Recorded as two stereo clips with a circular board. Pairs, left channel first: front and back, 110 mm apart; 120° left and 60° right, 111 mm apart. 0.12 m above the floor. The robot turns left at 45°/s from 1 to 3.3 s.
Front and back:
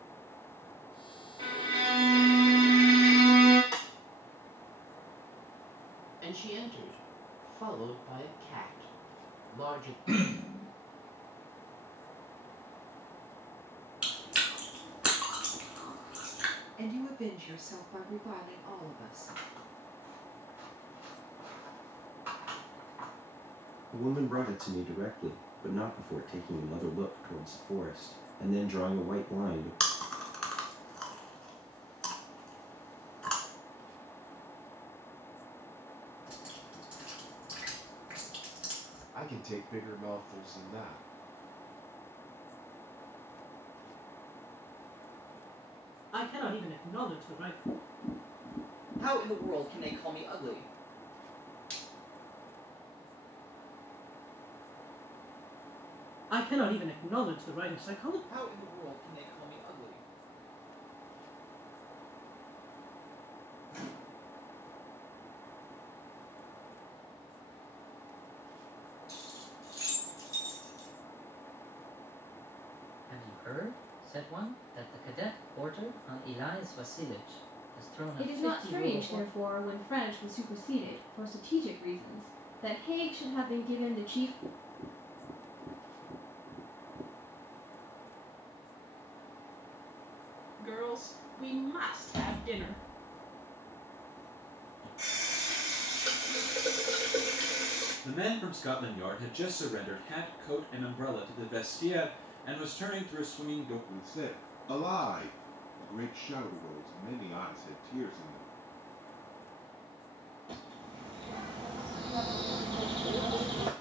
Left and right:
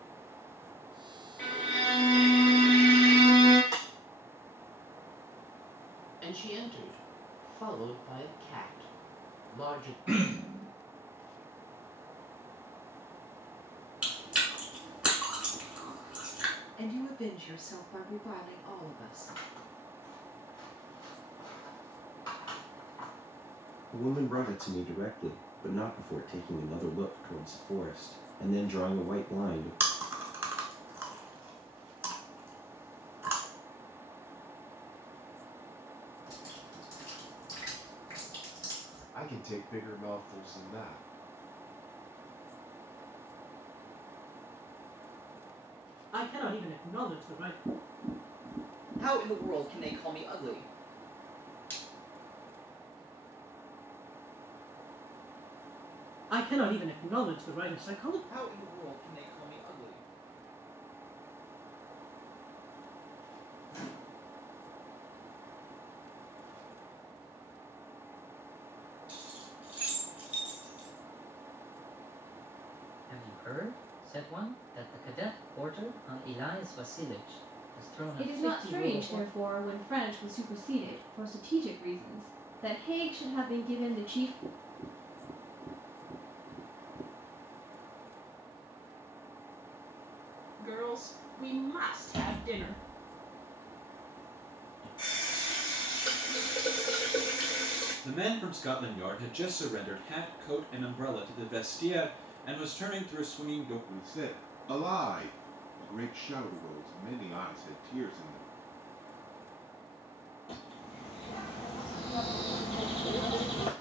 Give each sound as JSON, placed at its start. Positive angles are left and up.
{"t": 1.4, "sound": "a violin", "azimuth_deg": -175, "distance_m": 1.6}
{"t": 3.7, "sound": "breaking glass", "azimuth_deg": 65, "distance_m": 1.2}
{"t": 6.2, "sound": "a woman speaking", "azimuth_deg": 180, "distance_m": 1.1}
{"t": 10.1, "sound": "throat clearing", "azimuth_deg": 10, "distance_m": 1.9}
{"t": 14.0, "sound": "chewing", "azimuth_deg": -115, "distance_m": 1.0}
{"t": 16.8, "sound": "a woman speaking", "azimuth_deg": -175, "distance_m": 1.2}
{"t": 19.3, "sound": "scissors", "azimuth_deg": 120, "distance_m": 1.5}
{"t": 23.9, "sound": "a man speaking", "azimuth_deg": 105, "distance_m": 1.1}
{"t": 29.8, "sound": "chewing", "azimuth_deg": -70, "distance_m": 0.6}
{"t": 36.3, "sound": "dripping", "azimuth_deg": 110, "distance_m": 1.9}
{"t": 39.1, "sound": "a man speaking", "azimuth_deg": 165, "distance_m": 1.2}
{"t": 46.1, "sound": "a man speaking", "azimuth_deg": -65, "distance_m": 1.5}
{"t": 47.6, "sound": "tapping", "azimuth_deg": 10, "distance_m": 1.9}
{"t": 49.0, "sound": "a man speaking", "azimuth_deg": 20, "distance_m": 1.7}
{"t": 51.7, "sound": "a splash", "azimuth_deg": 70, "distance_m": 0.8}
{"t": 56.3, "sound": "a man speaking", "azimuth_deg": -120, "distance_m": 1.0}
{"t": 58.3, "sound": "a man speaking", "azimuth_deg": 155, "distance_m": 1.4}
{"t": 63.7, "sound": "a microwave", "azimuth_deg": 75, "distance_m": 1.9}
{"t": 69.1, "sound": "keys jangling", "azimuth_deg": 5, "distance_m": 0.8}
{"t": 73.1, "sound": "a man speaking", "azimuth_deg": 60, "distance_m": 1.9}
{"t": 78.2, "sound": "a woman speaking", "azimuth_deg": -35, "distance_m": 1.3}
{"t": 84.4, "sound": "tapping", "azimuth_deg": -115, "distance_m": 0.5}
{"t": 90.6, "sound": "a woman speaking", "azimuth_deg": -110, "distance_m": 1.3}
{"t": 92.1, "sound": "a cupboard door", "azimuth_deg": -35, "distance_m": 0.7}
{"t": 95.0, "sound": "a running tap", "azimuth_deg": 140, "distance_m": 1.3}
{"t": 98.0, "sound": "a man speaking", "azimuth_deg": -45, "distance_m": 1.6}
{"t": 103.9, "sound": "a man speaking", "azimuth_deg": 10, "distance_m": 2.0}
{"t": 110.5, "sound": "a bird", "azimuth_deg": 145, "distance_m": 0.6}